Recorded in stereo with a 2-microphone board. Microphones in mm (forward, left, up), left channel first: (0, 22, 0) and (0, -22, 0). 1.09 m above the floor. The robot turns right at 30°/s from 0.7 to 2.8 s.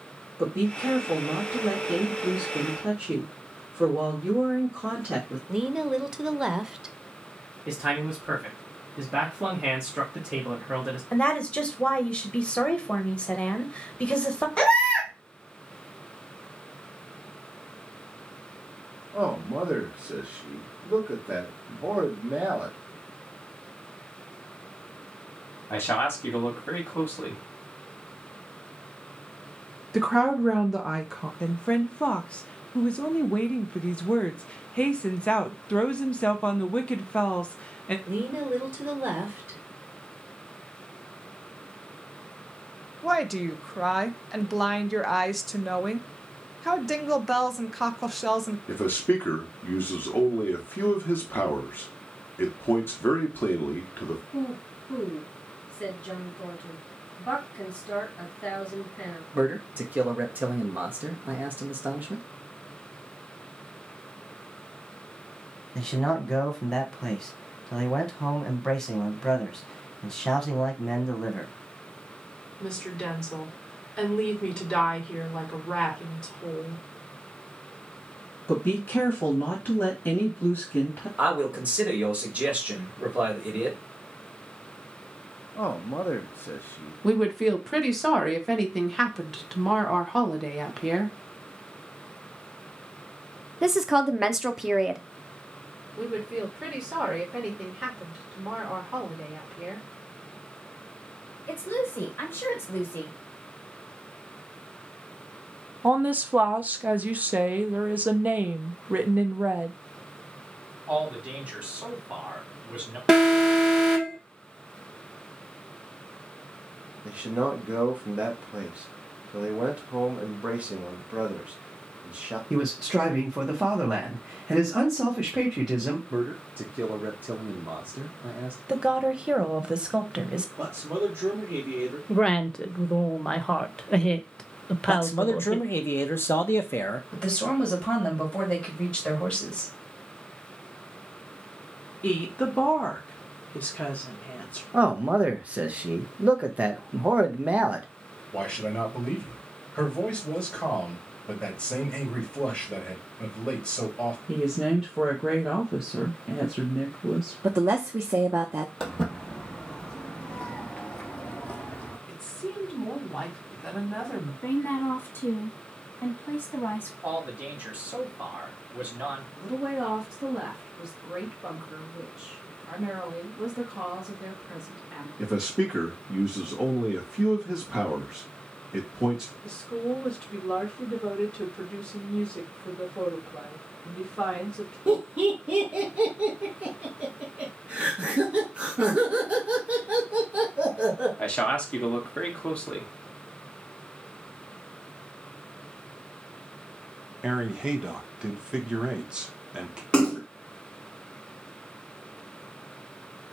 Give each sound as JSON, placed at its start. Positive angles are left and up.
{"t": 0.4, "sound": "a woman speaking", "azimuth_deg": -95, "distance_m": 1.9}
{"t": 5.5, "sound": "a woman speaking", "side_deg": -15, "distance_m": 0.6}
{"t": 7.7, "sound": "a man speaking", "side_deg": -30, "distance_m": 1.6}
{"t": 11.1, "sound": "a woman speaking", "side_deg": 30, "distance_m": 0.9}
{"t": 14.6, "sound": "a baby crying", "side_deg": 25, "distance_m": 2.5}
{"t": 19.1, "sound": "a man speaking", "side_deg": -35, "distance_m": 1.6}
{"t": 25.7, "sound": "a man speaking", "side_deg": 60, "distance_m": 1.4}
{"t": 29.9, "sound": "a woman speaking", "side_deg": -5, "distance_m": 0.6}
{"t": 31.4, "sound": "a woman speaking", "side_deg": 25, "distance_m": 0.6}
{"t": 38.1, "sound": "a woman speaking", "side_deg": -75, "distance_m": 1.2}
{"t": 43.0, "sound": "a woman speaking", "side_deg": 0, "distance_m": 0.6}
{"t": 48.7, "sound": "a man speaking", "side_deg": 50, "distance_m": 1.0}
{"t": 54.3, "sound": "a woman speaking", "side_deg": 25, "distance_m": 2.5}
{"t": 59.3, "sound": "a man speaking", "side_deg": -45, "distance_m": 0.9}
{"t": 65.8, "sound": "a man speaking", "side_deg": 15, "distance_m": 0.9}
{"t": 72.6, "sound": "a woman speaking", "side_deg": 15, "distance_m": 2.0}
{"t": 78.5, "sound": "a woman speaking", "side_deg": 45, "distance_m": 1.6}
{"t": 81.2, "sound": "a man speaking", "side_deg": -35, "distance_m": 1.9}
{"t": 85.5, "sound": "a man speaking", "side_deg": 55, "distance_m": 0.8}
{"t": 87.0, "sound": "a woman speaking", "side_deg": 5, "distance_m": 1.0}
{"t": 93.6, "sound": "a woman speaking", "side_deg": -10, "distance_m": 0.5}
{"t": 96.0, "sound": "a woman speaking", "side_deg": -15, "distance_m": 2.0}
{"t": 101.5, "sound": "a woman speaking", "side_deg": 60, "distance_m": 1.3}
{"t": 105.8, "sound": "a woman speaking", "side_deg": -40, "distance_m": 0.5}
{"t": 110.9, "sound": "a man speaking", "side_deg": -35, "distance_m": 2.5}
{"t": 113.1, "sound": "an alarm", "side_deg": -15, "distance_m": 1.4}
{"t": 117.0, "sound": "a man speaking", "side_deg": -30, "distance_m": 1.2}
{"t": 122.5, "sound": "a man speaking", "side_deg": -10, "distance_m": 1.3}
{"t": 126.1, "sound": "a man speaking", "side_deg": -40, "distance_m": 0.9}
{"t": 128.7, "sound": "a woman speaking", "side_deg": -20, "distance_m": 0.7}
{"t": 130.6, "sound": "a man speaking", "side_deg": -60, "distance_m": 1.2}
{"t": 132.1, "sound": "a woman speaking", "side_deg": 20, "distance_m": 0.6}
{"t": 134.9, "sound": "a man speaking", "side_deg": 60, "distance_m": 0.7}
{"t": 137.1, "sound": "a woman speaking", "side_deg": 20, "distance_m": 2.5}
{"t": 142.0, "sound": "a woman speaking", "side_deg": 35, "distance_m": 1.3}
{"t": 144.7, "sound": "a man speaking", "side_deg": -35, "distance_m": 0.7}
{"t": 148.3, "sound": "a man speaking", "side_deg": 20, "distance_m": 2.5}
{"t": 154.3, "sound": "a woman speaking", "side_deg": -10, "distance_m": 0.9}
{"t": 157.4, "sound": "a woman speaking", "side_deg": -65, "distance_m": 0.6}
{"t": 158.8, "sound": "footsteps", "side_deg": 10, "distance_m": 2.0}
{"t": 162.1, "sound": "a woman speaking", "side_deg": 10, "distance_m": 2.5}
{"t": 164.4, "sound": "a woman speaking", "side_deg": 50, "distance_m": 1.5}
{"t": 167.0, "sound": "a man speaking", "side_deg": -40, "distance_m": 2.0}
{"t": 169.4, "sound": "a woman speaking", "side_deg": -15, "distance_m": 1.8}
{"t": 175.2, "sound": "a man speaking", "side_deg": -15, "distance_m": 1.8}
{"t": 179.4, "sound": "a woman speaking", "side_deg": 20, "distance_m": 1.9}
{"t": 184.9, "sound": "laughter", "side_deg": -35, "distance_m": 2.5}
{"t": 191.2, "sound": "a man speaking", "side_deg": 25, "distance_m": 1.4}
{"t": 197.2, "sound": "a man speaking", "side_deg": -25, "distance_m": 1.0}
{"t": 199.9, "sound": "a splash", "side_deg": 25, "distance_m": 1.6}